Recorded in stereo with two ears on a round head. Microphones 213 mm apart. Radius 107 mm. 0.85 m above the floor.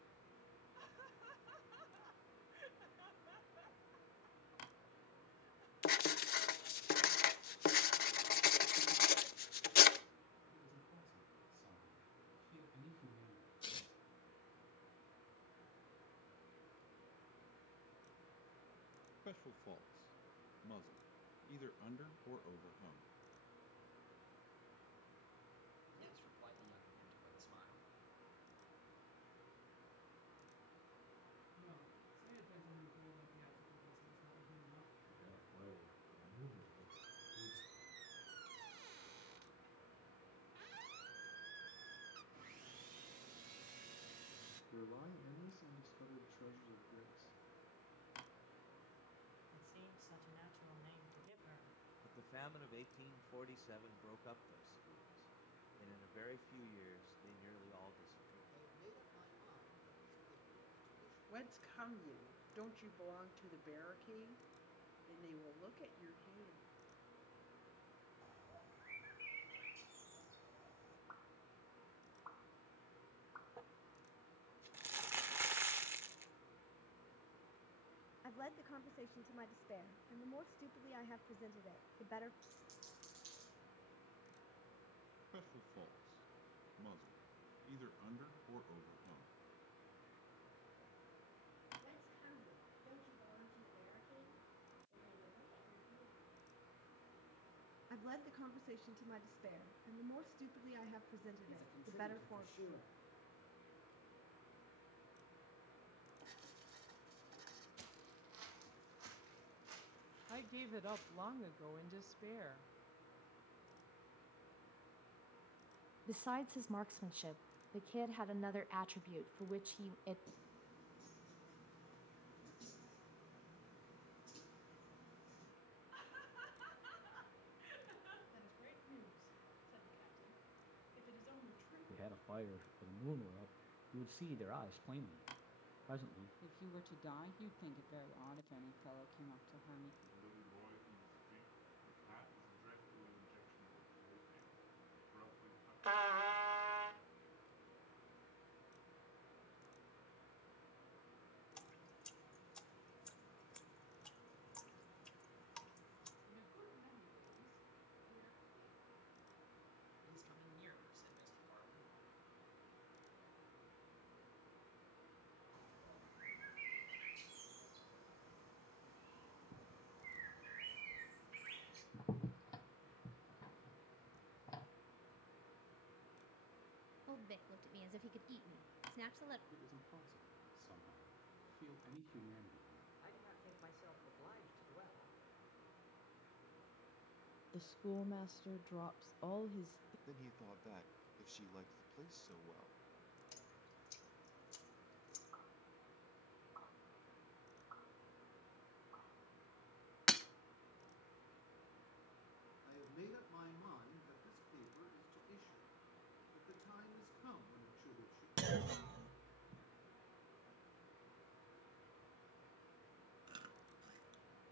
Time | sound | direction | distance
0.8 | laughter | 15° right (ahead or behind) | 1.4 m
5.8 | writing | 40° left (ahead or behind) | 0.5 m
10.5 | a man speaking | 25° right (ahead or behind) | 5 m
13.6 | tearing paper | 20° left (ahead or behind) | 1.0 m
19.2 | a man speaking | 35° left (ahead or behind) | 0.7 m
25.9 | a man speaking | 70° right (ahead or behind) | 3.5 m
31.6 | a woman speaking | 45° right (ahead or behind) | 7.5 m
35.1 | a man speaking | 55° right (ahead or behind) | 8.5 m
36.6 | a squeak | 45° right (ahead or behind) | 0.6 m
42.3 | sawing | 35° right (ahead or behind) | 0.8 m
44.7 | a man speaking | 60° left (ahead or behind) | 1.5 m
49.5 | a man speaking | 60° right (ahead or behind) | 3 m
52.0 | a man speaking | 15° left (ahead or behind) | 0.8 m
58.5 | a man speaking | 20° right (ahead or behind) | 3 m
61.3 | a woman speaking | 5° right (ahead or behind) | 1.6 m
68.2 | a bird | 10° right (ahead or behind) | 1.1 m
71.1 | a pop | 5° right (ahead or behind) | 3.5 m
73.6 | crumpling | 10° right (ahead or behind) | 0.7 m
78.2 | a woman speaking | 10° left (ahead or behind) | 0.5 m
82.4 | a dropped coin | 60° right (ahead or behind) | 6 m
85.3 | a man speaking | 50° right (ahead or behind) | 1.1 m
91.8 | a woman speaking | 30° right (ahead or behind) | 5.5 m
97.9 | a woman speaking | 50° right (ahead or behind) | 1.2 m
101.5 | a man speaking | 55° left (ahead or behind) | 2.5 m
106.2 | writing | 45° right (ahead or behind) | 2.5 m
107.8 | footsteps | 65° right (ahead or behind) | 1.8 m
110.3 | a woman speaking | 15° right (ahead or behind) | 0.6 m
116.1 | a woman speaking | 5° right (ahead or behind) | 0.7 m
120.3 | keys jangling | 20° right (ahead or behind) | 8 m
125.9 | laughter | 55° right (ahead or behind) | 8 m
128.3 | a woman speaking | 35° left (ahead or behind) | 4 m
131.9 | a man speaking | 5° right (ahead or behind) | 0.9 m
136.4 | a woman speaking | 20° left (ahead or behind) | 1.0 m
140.0 | a man speaking | 65° right (ahead or behind) | 7 m
145.8 | a trumpet | 30° right (ahead or behind) | 1.6 m
151.6 | dripping | 5° left (ahead or behind) | 0.8 m
156.2 | a woman speaking | 80° right | 3 m
160.0 | a man speaking | 70° right (ahead or behind) | 5 m
165.5 | a bird | 80° right | 3 m
171.9 | a crack | 15° left (ahead or behind) | 0.8 m
177.1 | a woman speaking | 40° right (ahead or behind) | 0.9 m
179.5 | a man speaking | 25° right (ahead or behind) | 1.3 m
183.0 | a man speaking | 15° left (ahead or behind) | 3.5 m
187.5 | a woman speaking | 20° left (ahead or behind) | 0.5 m
190.1 | a man speaking | centre (ahead or behind) | 0.7 m
193.3 | dripping | 80° left | 2.0 m
195.3 | a pop | 60° right (ahead or behind) | 8.5 m
200.1 | breaking glass | centre (ahead or behind) | 0.7 m
202.6 | a man speaking | 55° left (ahead or behind) | 2.5 m
208.4 | a clunk | 45° right (ahead or behind) | 0.7 m
213.3 | chewing | 20° right (ahead or behind) | 0.6 m